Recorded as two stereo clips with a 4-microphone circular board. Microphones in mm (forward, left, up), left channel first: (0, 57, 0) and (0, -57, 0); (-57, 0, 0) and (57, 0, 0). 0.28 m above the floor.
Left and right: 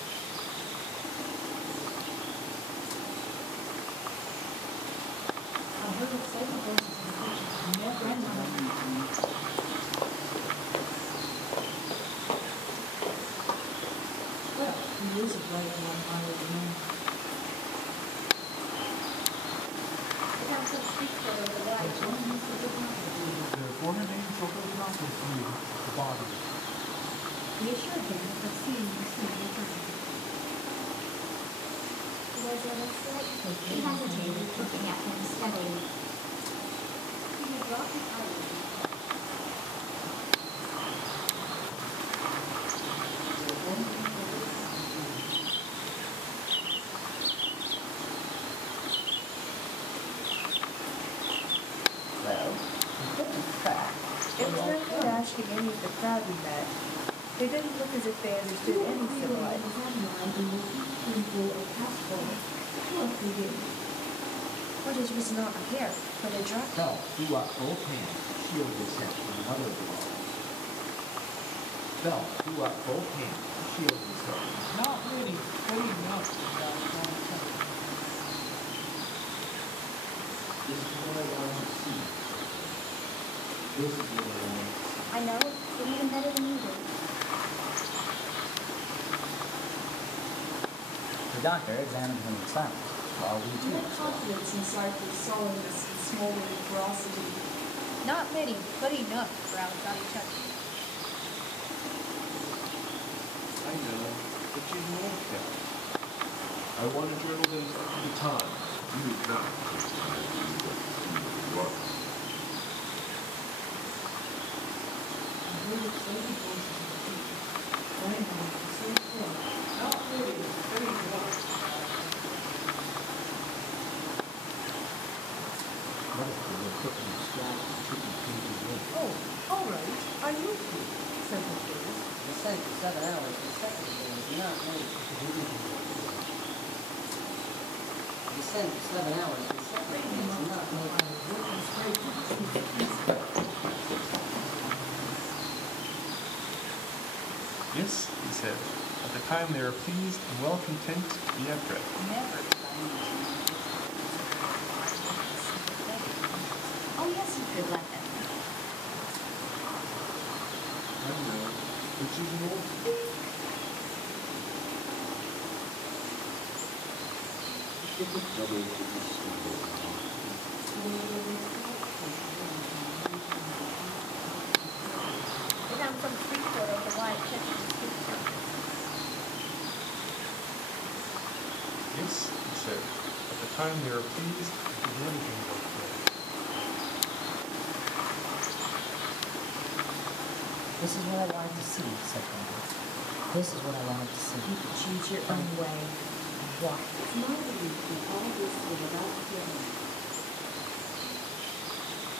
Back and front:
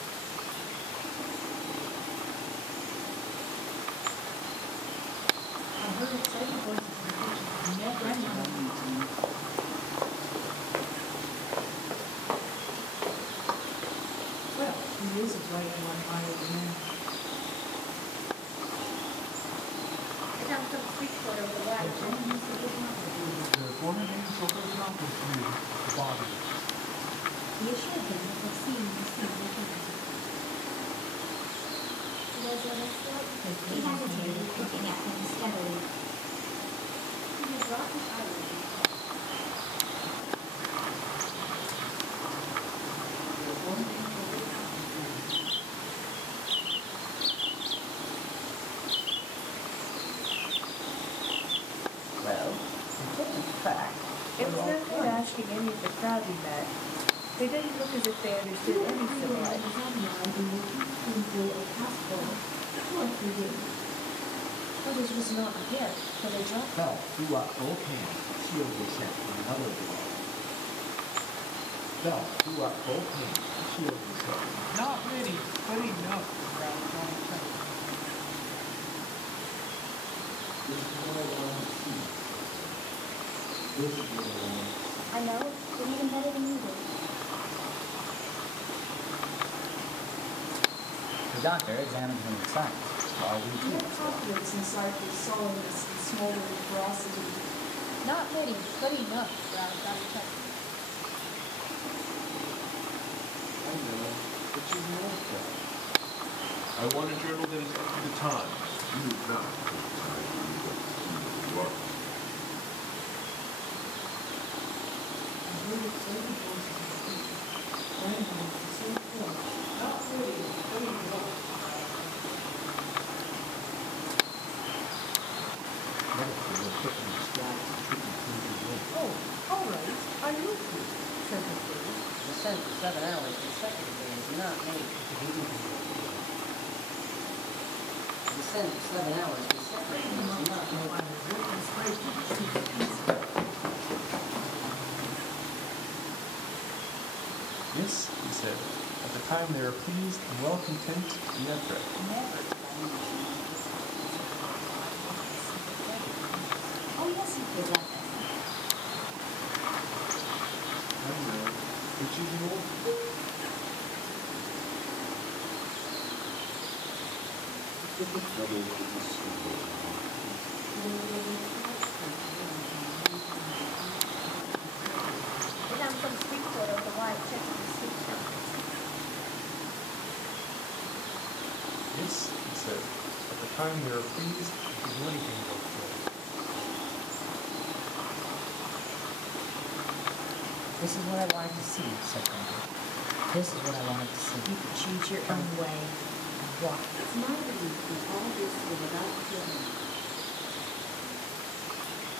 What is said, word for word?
He hesitated, looking at him steadily. He had dropped his eyelids. Well, in fact, it was no good asking any of the crowd we met. They didn't look as if they understood any civilized. Others was not here, but they dropped. No, he walked both hands, shielded his head from another blow. No, he walked both hands, shielded his head. Not really, but enough to grab a long time. This is what I want to see. This is what I want to see. I know, but even better than you do. The doctor examined him in silence. While we too had confidence in Cypher's sullenness and smoldering ferocity. Not many, but enough, Brown got a touch. I know, but you know that. I want a journal in at a time. You do not take time to do what you are. I heard excited voices in the future. Random, the same form. Not really, but enough. Oh, all right. I will too, said the steward. The sense of seven hours for the second game is not made. The sense of seven hours for the second game is not made. Yes, he said. At the time they were pleased and well content to be at rest. Never. Oh, yes, you could let that. I know, which is more. They found some street photo of the wide chest of the street surface. Yes, he said. At the time they were pleased to do anything about it. This is what I wanted to see, said Congress. This is what I wanted to see. You could choose your own way and walk. It's my belief that all this was about killing.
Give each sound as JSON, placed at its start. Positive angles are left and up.
{"t": 5.8, "sound": "a woman speaking", "azimuth_deg": -50, "distance_m": 3.5}
{"t": 7.6, "sound": "a woman speaking", "azimuth_deg": 70, "distance_m": 3.0}
{"t": 9.2, "sound": "running footsteps", "azimuth_deg": 35, "distance_m": 0.9}
{"t": 14.6, "sound": "a woman speaking", "azimuth_deg": -125, "distance_m": 3.0}
{"t": 20.4, "sound": "a woman speaking", "azimuth_deg": -75, "distance_m": 4.5}
{"t": 21.8, "sound": "a man speaking", "azimuth_deg": -35, "distance_m": 2.5}
{"t": 23.5, "sound": "a man speaking", "azimuth_deg": 40, "distance_m": 1.7}
{"t": 27.6, "sound": "a woman speaking", "azimuth_deg": -165, "distance_m": 2.5}
{"t": 32.3, "sound": "a woman speaking", "azimuth_deg": -15, "distance_m": 6.0}
{"t": 33.7, "sound": "a woman speaking", "azimuth_deg": -30, "distance_m": 4.0}
{"t": 37.4, "sound": "a woman speaking", "azimuth_deg": -90, "distance_m": 5.5}
{"t": 43.4, "sound": "a man speaking", "azimuth_deg": -95, "distance_m": 6.5}
{"t": 45.3, "sound": "a bird", "azimuth_deg": -160, "distance_m": 0.6}
{"t": 52.2, "sound": "a man speaking", "azimuth_deg": 125, "distance_m": 1.9}
{"t": 54.4, "sound": "a woman speaking", "azimuth_deg": 130, "distance_m": 1.3}
{"t": 58.6, "sound": "a woman speaking", "azimuth_deg": -65, "distance_m": 3.5}
{"t": 64.8, "sound": "a woman speaking", "azimuth_deg": -175, "distance_m": 1.6}
{"t": 66.8, "sound": "a man speaking", "azimuth_deg": 140, "distance_m": 2.5}
{"t": 72.0, "sound": "a man speaking", "azimuth_deg": 155, "distance_m": 2.5}
{"t": 74.7, "sound": "a woman speaking", "azimuth_deg": 75, "distance_m": 1.4}
{"t": 80.7, "sound": "a man speaking", "azimuth_deg": -165, "distance_m": 6.5}
{"t": 85.1, "sound": "a woman speaking", "azimuth_deg": 20, "distance_m": 1.4}
{"t": 91.3, "sound": "a man speaking", "azimuth_deg": 45, "distance_m": 1.3}
{"t": 93.6, "sound": "a woman speaking", "azimuth_deg": -125, "distance_m": 6.0}
{"t": 98.0, "sound": "a woman speaking", "azimuth_deg": 175, "distance_m": 1.4}
{"t": 103.6, "sound": "a man speaking", "azimuth_deg": -20, "distance_m": 5.5}
{"t": 106.8, "sound": "a man speaking", "azimuth_deg": 85, "distance_m": 2.0}
{"t": 108.9, "sound": "a man speaking", "azimuth_deg": -145, "distance_m": 2.5}
{"t": 115.4, "sound": "a woman speaking", "azimuth_deg": -140, "distance_m": 5.0}
{"t": 119.7, "sound": "a woman speaking", "azimuth_deg": -160, "distance_m": 8.5}
{"t": 126.1, "sound": "a man speaking", "azimuth_deg": 55, "distance_m": 2.5}
{"t": 128.9, "sound": "a woman speaking", "azimuth_deg": -160, "distance_m": 0.9}
{"t": 132.2, "sound": "a man speaking", "azimuth_deg": -80, "distance_m": 1.2}
{"t": 135.0, "sound": "a man speaking", "azimuth_deg": 155, "distance_m": 1.8}
{"t": 138.3, "sound": "a man speaking", "azimuth_deg": -45, "distance_m": 2.5}
{"t": 139.9, "sound": "a man speaking", "azimuth_deg": -65, "distance_m": 3.5}
{"t": 142.3, "sound": "running footsteps", "azimuth_deg": -100, "distance_m": 1.4}
{"t": 147.7, "sound": "a man speaking", "azimuth_deg": 10, "distance_m": 1.3}
{"t": 151.9, "sound": "a woman speaking", "azimuth_deg": 0, "distance_m": 1.3}
{"t": 157.0, "sound": "a woman speaking", "azimuth_deg": 10, "distance_m": 2.0}
{"t": 161.0, "sound": "a man speaking", "azimuth_deg": -40, "distance_m": 3.0}
{"t": 162.8, "sound": "a cowbell", "azimuth_deg": 15, "distance_m": 1.0}
{"t": 167.8, "sound": "a man speaking", "azimuth_deg": -20, "distance_m": 6.0}
{"t": 170.7, "sound": "a woman speaking", "azimuth_deg": -115, "distance_m": 5.5}
{"t": 175.7, "sound": "a woman speaking", "azimuth_deg": -150, "distance_m": 1.4}
{"t": 181.9, "sound": "a man speaking", "azimuth_deg": -160, "distance_m": 1.3}
{"t": 184.7, "sound": "a man speaking", "azimuth_deg": 60, "distance_m": 1.5}
{"t": 190.8, "sound": "a man speaking", "azimuth_deg": -80, "distance_m": 1.3}
{"t": 194.5, "sound": "a woman speaking", "azimuth_deg": 75, "distance_m": 0.9}
{"t": 197.0, "sound": "a woman speaking", "azimuth_deg": -55, "distance_m": 3.0}